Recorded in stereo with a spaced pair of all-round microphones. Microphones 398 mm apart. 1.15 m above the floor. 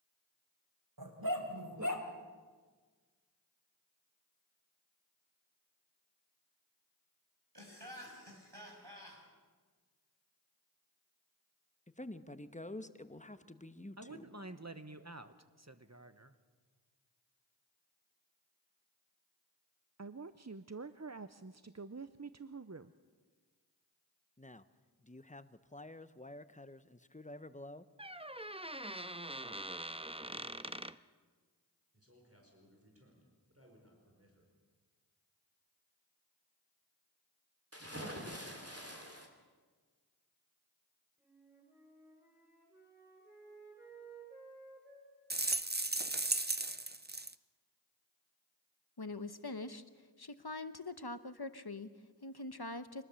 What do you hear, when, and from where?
1.0 s a dog barking: 65° right (ahead or behind), 2.5 m; by 2.1 s 35° right (ahead or behind), 2 m
7.5 s laughter: 85° right, 6.5 m
11.9 s a woman speaking: 20° left (ahead or behind), 0.9 m
14.0 s a man speaking: 40° right (ahead or behind), 1.1 m
20.0 s a woman speaking: 40° right (ahead or behind), 0.5 m
24.4 s a man speaking: 20° left (ahead or behind), 0.8 m
28.0 s a squeak: 15° right (ahead or behind), 0.5 m
31.9 s a man speaking: 35° right (ahead or behind), 5 m
37.7 s a splash: 35° right (ahead or behind), 3 m
41.2 s a flute: 5° right (ahead or behind), 7.5 m
45.3 s a rattle: 25° right (ahead or behind), 0.6 m
49.0 s a woman speaking: 70° left (ahead or behind), 1.1 m